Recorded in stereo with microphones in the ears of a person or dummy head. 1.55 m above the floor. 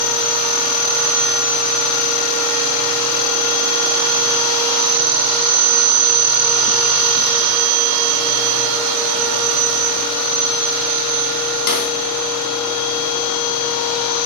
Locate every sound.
11.7 s a snare drum: 55° left (ahead or behind), 2.5 m